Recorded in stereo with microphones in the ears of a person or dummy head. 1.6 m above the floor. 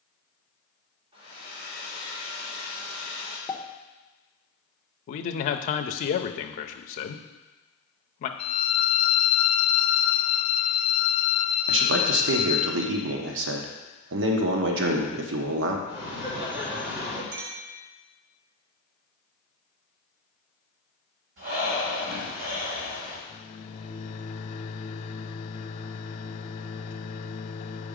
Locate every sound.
1.1 s a hair dryer: 25° right (ahead or behind), 1.9 m
3.5 s a pop: 15° left (ahead or behind), 1.0 m
5.1 s a man speaking: 50° left (ahead or behind), 0.7 m
8.4 s a violin: 35° left (ahead or behind), 1.1 m
11.7 s a man speaking: 75° right (ahead or behind), 1.0 m
15.9 s laughter: 25° right (ahead or behind), 3.5 m
17.3 s a clink: 55° right (ahead or behind), 1.1 m
21.4 s breathing: 70° right (ahead or behind), 4 m
23.3 s a microwave: 35° left (ahead or behind), 0.9 m